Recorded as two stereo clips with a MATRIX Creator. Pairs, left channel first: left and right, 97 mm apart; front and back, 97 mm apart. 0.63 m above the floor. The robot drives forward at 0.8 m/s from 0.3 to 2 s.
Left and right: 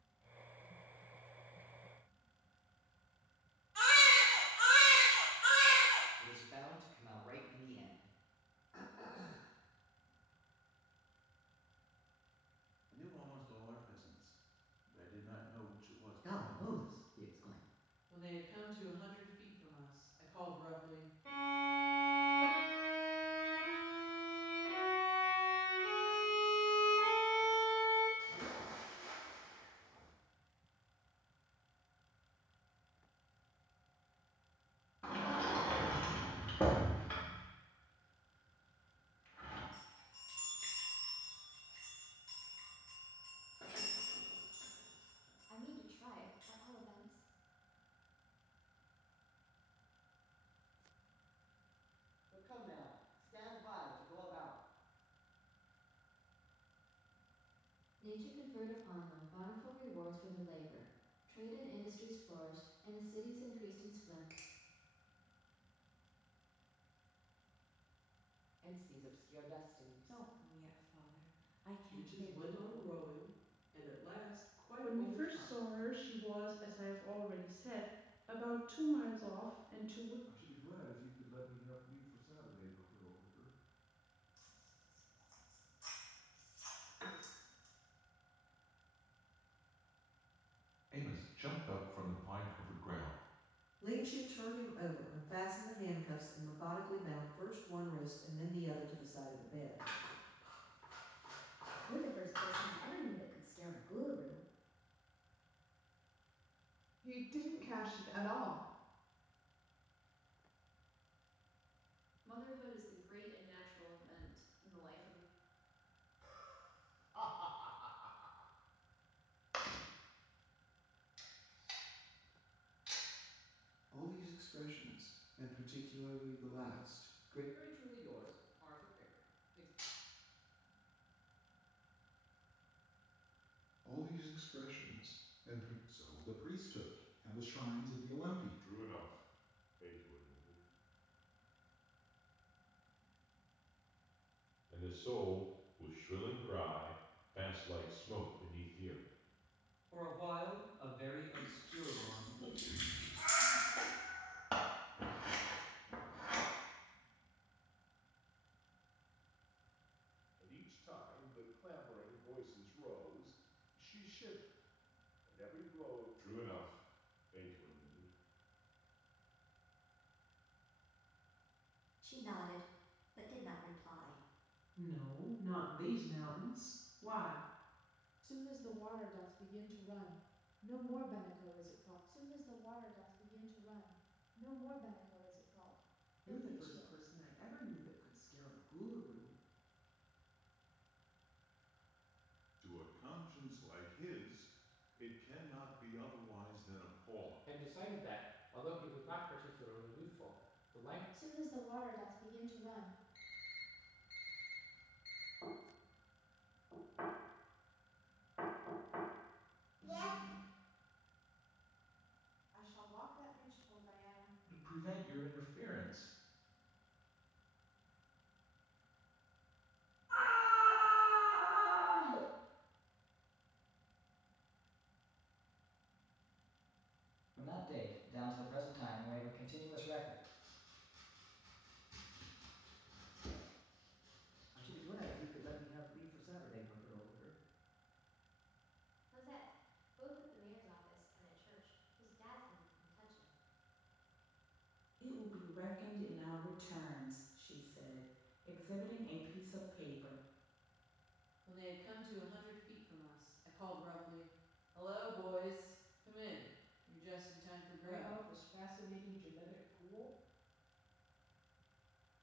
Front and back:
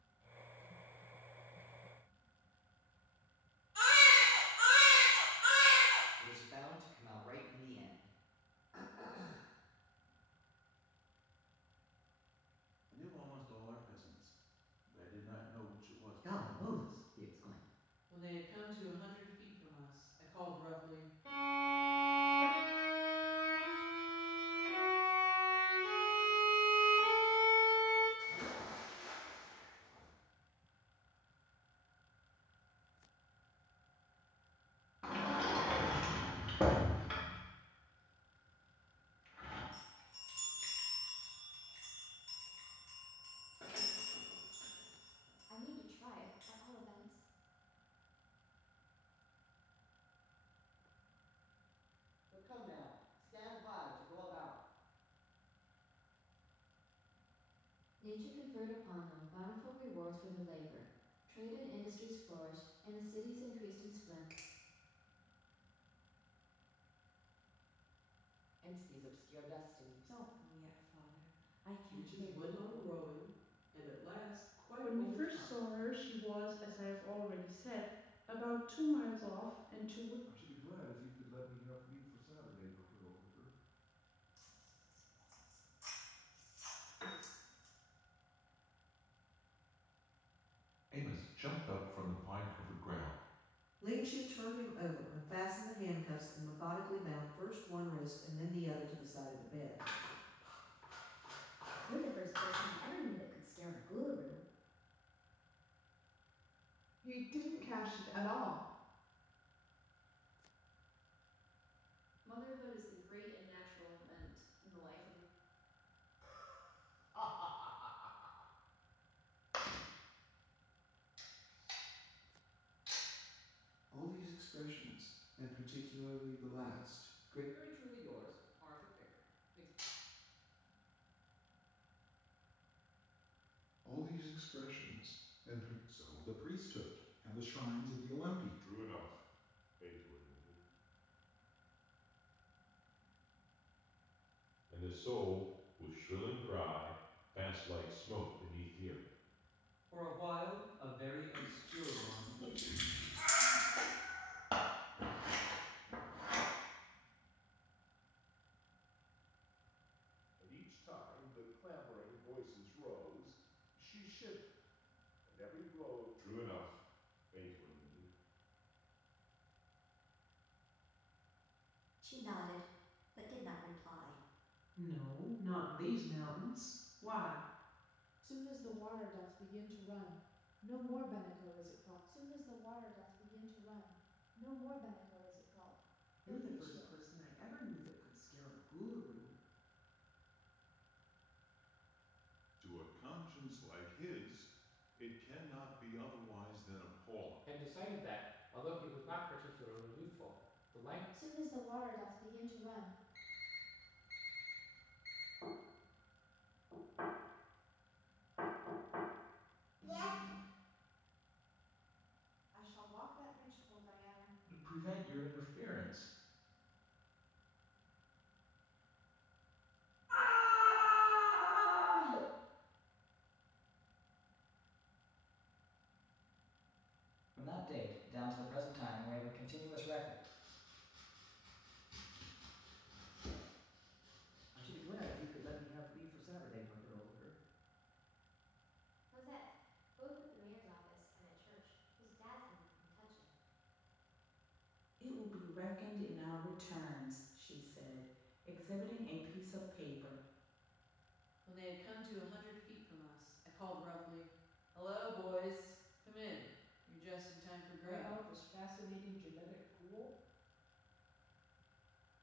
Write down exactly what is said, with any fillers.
It is bound to come out right in the end. I knew almost all our peasants, but I did not know which it was. God, Moses, he exclaimed. When they had come to a hundred feet from us, I called roughly, I mean to try, at all events. But come now, stand by to go about. Nature conferred upon them bountiful rewards for their labor. Trade and industries flourished, and the cities increased in splendor. Entities obscure destinies. Don't come yet, Father. I can't Witches went on growing, and at last, quite When we first top. saw her, she was, as I have already said, about two miles off, and two would... I should be glad if you could let me have leave for Saturday to hunt over her. Amos jumped up from the pine-covered ground. Ling Chu turned him over, unfastened the handcuffs, and methodically bound first one wrist and then the other to the side of the bed. You're the first person I ever knew that could scare a ghoul. He didn't catch it at all. Motherhood is the great and natural event in the life of a... All these expressions, and particularly the last, great... Very truly yours, Arthur Pickering. Ex All these expressions, and per so the priesthood and the shrines of the Olympians. True enough. Hate to admit it. And his soul, with shrilling cry, passed like smoke beneath the earth. For a while, a very obscure one. And each time the clamoring voices rose, she shivered, and every blow... True enough. Hate to admit it. She nodded, but did not reply. No, not in these mountains. Why? Soon as the water doth begin to run, no more Beneco is it called. Soon as the water doth begin to run, no more Beneco is it called. You're the first person I ever knew that could scare a ghoul. To a conscience like his, it cannot be otherwise than appalling. Had decided that, although he was not particularly youthful, the language... Soon as the water doth begin to run. I shall walk that ridgepole, Diana. To prevent your interference. From that date, down to the present time, we have a continuous record. I should be glad if you could let me have leave for Saturday to hunt over her. Cosette, both at the mayor's office and at church, was dazzling and touching. It will be reckoned in our returns, she said, exhibiting a piece of paper. When they had come to a hundred feet from us, I called roughly, "Hello, boys. Come in. You're just in time for grub." What about this fascinating genetic pool?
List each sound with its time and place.
3.8 s a baby crying: 175° left, 1.5 m
6.2 s a man speaking: 140° right, 0.8 m
8.7 s throat clearing: 135° left, 1.2 m
12.9 s a man speaking: straight behind, 1.0 m
16.2 s a man speaking: 145° left, 0.6 m
18.1 s a woman speaking: 170° right, 1.4 m
21.2 s a violin: 160° left, 1.4 m
28.2 s a splash: 90° left, 1.0 m
35.0 s a sliding door: 115° left, 0.7 m
39.7 s a chime: 130° left, 0.9 m
45.5 s a woman speaking: 95° left, 1.0 m
52.3 s a man speaking: 135° left, 1.7 m
58.0 s a woman speaking: 135° left, 1.5 m
64.3 s a finger snap: 115° right, 0.6 m
68.6 s a woman speaking: 85° right, 1.0 m
70.1 s a woman speaking: 170° right, 0.6 m
71.9 s a woman speaking: 165° left, 1.7 m
74.8 s a woman speaking: 50° right, 0.6 m
80.3 s a man speaking: 60° left, 1.0 m
84.4 s tearing paper: 120° left, 0.9 m
87.0 s a piano: 35° right, 0.6 m
90.9 s a man speaking: 140° right, 0.9 m
93.8 s a woman speaking: 120° left, 1.2 m
99.8 s scissors: 70° left, 1.3 m
101.9 s a woman speaking: 140° left, 1.1 m
107.0 s a woman speaking: straight ahead, 0.6 m
112.2 s a woman speaking: 175° right, 1.8 m
114.2 s a thud: 130° right, 0.8 m
116.2 s laughter: 50° right, 1.1 m
119.5 s chewing: 5° left, 0.5 m
121.2 s a camera shutter: 165° right, 0.9 m
123.9 s a man speaking: 140° right, 1.2 m
127.5 s a man speaking: 135° right, 0.8 m
129.8 s a camera shutter: 140° left, 0.7 m
133.8 s a man speaking: 35° right, 0.6 m
135.9 s a man speaking: 65° left, 1.3 m
138.6 s a man speaking: 90° left, 0.5 m
144.7 s a man speaking: 165° left, 2.0 m
149.9 s a man speaking: 170° right, 1.7 m
151.3 s crushing: 75° left, 1.6 m
153.2 s a cat meowing: 90° left, 1.5 m
154.5 s scissors: 165° left, 0.8 m
160.4 s a man speaking: straight ahead, 0.6 m
166.2 s a man speaking: 145° left, 1.4 m
172.0 s a woman speaking: 140° left, 0.8 m
174.8 s a woman speaking: 105° right, 1.0 m
178.2 s a woman speaking: 35° left, 0.5 m
182.1 s a woman speaking: 165° left, 1.3 m
186.3 s a woman speaking: 50° left, 0.8 m
192.6 s a man speaking: 100° right, 0.6 m
197.5 s a man speaking: 85° left, 0.7 m
201.1 s a woman speaking: straight behind, 1.8 m
203.2 s an alarm clock: 125° right, 0.7 m
205.4 s knocking: 155° right, 1.1 m
209.8 s a child speaking: 135° right, 0.7 m
212.5 s a woman speaking: 170° left, 1.8 m
214.5 s a man speaking: 145° left, 1.6 m
220.1 s a scream: 75° left, 1.7 m
222.1 s a pop: 160° right, 1.2 m
227.4 s a man speaking: 80° left, 1.5 m
230.2 s chopping: 150° right, 0.6 m
234.6 s a man speaking: 125° left, 0.6 m
239.1 s a woman speaking: 170° right, 1.5 m
245.0 s a woman speaking: 95° left, 1.3 m
251.5 s a woman speaking: 85° right, 0.7 m
257.8 s a woman speaking: 125° left, 1.3 m